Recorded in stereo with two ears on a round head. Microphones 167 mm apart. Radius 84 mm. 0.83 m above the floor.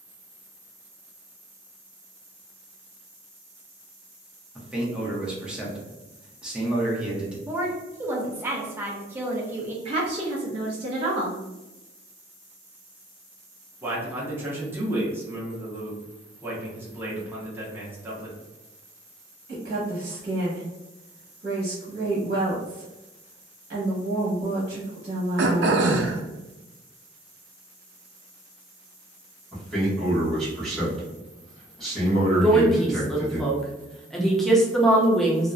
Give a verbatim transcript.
A faint odor was perceptible. The same odor he had detected. Or he wasn't satisfied with killing a few. Perhaps she hasn't noticed it at all. Why, I think Tresh had two ways, murmured Leloup, wiping his blade upon the dead man's doublet. It cut the skin, raised great welts, and the warm blood trickled down my arm. A faint odor was perceptible. The same odor Go he had in peace, detected. Little folk. And he kissed them on the wings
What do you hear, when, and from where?
4.5 s a man speaking: 5° right (ahead or behind), 0.8 m
7.5 s a woman speaking: 15° right (ahead or behind), 0.5 m
9.8 s a woman speaking: 35° right (ahead or behind), 0.5 m
13.8 s a man speaking: 10° right (ahead or behind), 0.8 m
19.5 s a woman speaking: 45° right (ahead or behind), 1.2 m
25.4 s throat clearing: 70° right (ahead or behind), 0.5 m
29.5 s a man speaking: 5° left (ahead or behind), 1.0 m
32.4 s a woman speaking: centre (ahead or behind), 0.7 m